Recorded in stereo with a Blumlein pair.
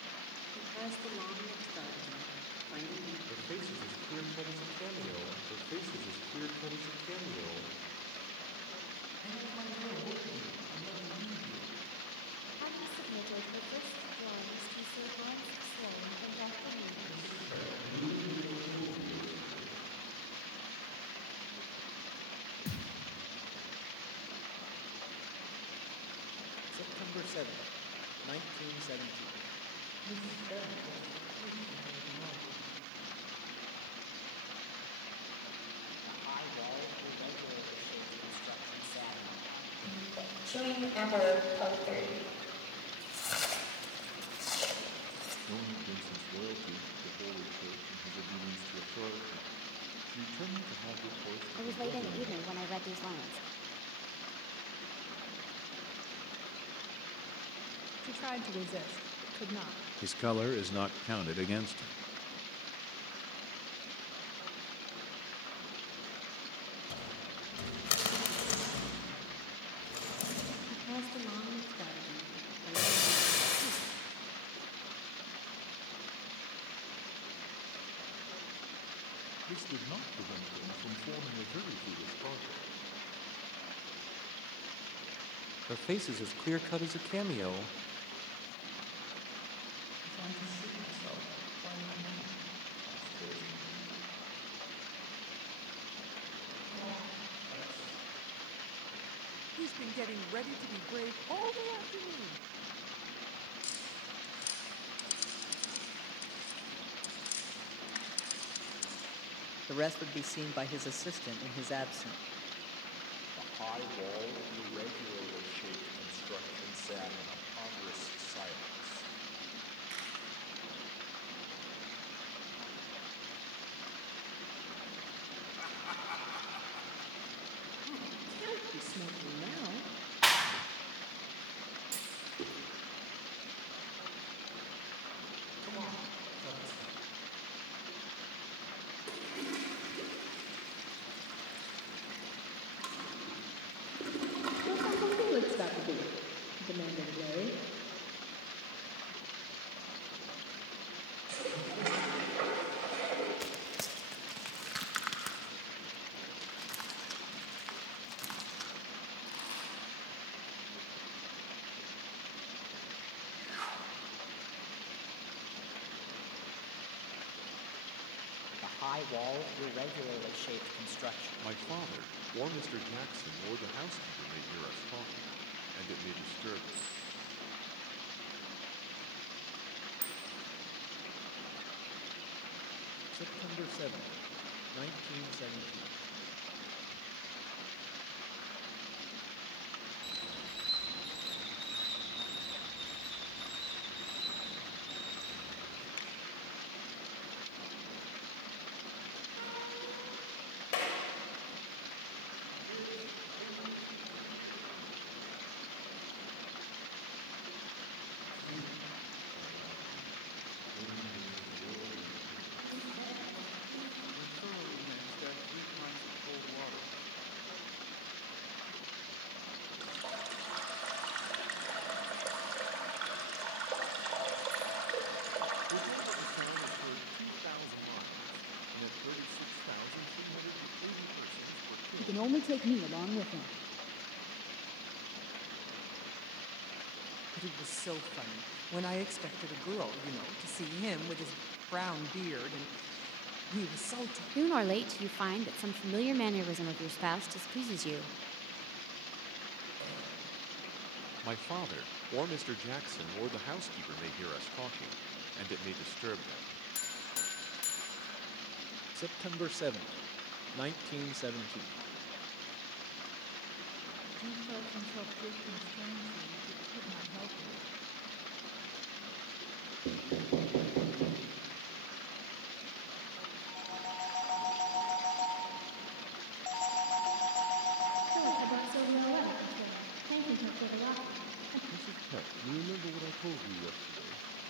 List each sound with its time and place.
0.6 s a woman speaking: 5° left, 4.5 m
3.3 s a man speaking: 30° right, 5 m
5.5 s a man speaking: 20° left, 5 m
9.2 s a man speaking: straight ahead, 9.5 m
12.6 s a woman speaking: 65° left, 2 m
17.1 s a man speaking: 60° left, 8 m
22.7 s a thud: 20° left, 5 m
26.7 s a man speaking: 50° left, 1.8 m
30.1 s a woman speaking: 10° right, 5.5 m
36.1 s a man speaking: 65° left, 2.5 m
39.8 s chewing: 20° left, 4 m
45.5 s a man speaking: 45° right, 1.8 m
51.6 s a woman speaking: straight ahead, 1.2 m
58.0 s a woman speaking: 5° left, 1.8 m
60.0 s a man speaking: 15° left, 0.5 m
66.9 s a cupboard door: 55° left, 5 m
70.7 s a woman speaking: 20° left, 3 m
72.7 s breaking glass: 35° left, 4.5 m
79.5 s a man speaking: 50° left, 1.5 m
85.7 s a man speaking: 5° left, 1.1 m
90.1 s a woman speaking: 20° left, 6.5 m
96.7 s a man speaking: 55° right, 9.5 m
99.6 s a woman speaking: 45° right, 0.6 m
103.6 s tapping: 60° left, 2.5 m
109.7 s a man speaking: 5° left, 0.9 m
113.4 s a man speaking: 20° left, 3 m
119.9 s a camera shutter: 45° right, 5 m
125.6 s laughter: 35° left, 4.5 m
128.1 s a woman speaking: 35° right, 2.5 m
130.2 s a clap: 5° right, 1.6 m
131.9 s a clunk: 40° right, 3.5 m
135.6 s a man speaking: 30° right, 7 m
139.1 s a toilet flushing: 30° right, 6 m
144.7 s a woman speaking: 30° left, 3 m
151.3 s dishes clattering: 45° right, 5 m
153.4 s tearing paper: 5° right, 2.5 m
159.3 s a pop: 70° left, 7.5 m
163.4 s a whoosh: 15° right, 3.5 m
168.6 s a man speaking: 45° left, 1.7 m
171.4 s a man speaking: 45° right, 1.5 m
176.7 s a bird: 60° right, 5 m
180.0 s a bicycle bell: 25° right, 2.5 m
183.1 s a man speaking: 45° left, 1.5 m
190.0 s a squeak: straight ahead, 4 m
196.0 s a finger snap: 70° left, 2.0 m
199.4 s a cat meowing: 65° right, 4 m
200.7 s a clap: 50° left, 7 m
202.4 s a man speaking: 70° right, 3 m
208.3 s a man speaking: 70° left, 9.5 m
210.7 s a man speaking: 35° right, 5 m
212.6 s a woman speaking: 65° right, 5 m
214.2 s a man speaking: 60° left, 2.5 m
219.8 s a running tap: 35° right, 4.5 m
225.7 s a man speaking: 70° right, 0.9 m
232.0 s a woman speaking: 20° left, 0.8 m
237.4 s a woman speaking: straight ahead, 1.4 m
244.3 s a woman speaking: 25° right, 0.8 m
249.8 s hammering: 65° right, 6.5 m
251.2 s a man speaking: 35° right, 0.6 m
256.8 s a buzzer: 45° left, 2.5 m
258.9 s a man speaking: 20° right, 0.6 m
264.2 s a woman speaking: 15° right, 2.5 m
269.9 s knocking: 50° right, 1.2 m
273.5 s a phone ringing: 40° left, 4.5 m
278.1 s a woman speaking: 70° right, 1.6 m
281.7 s a man speaking: 40° right, 0.6 m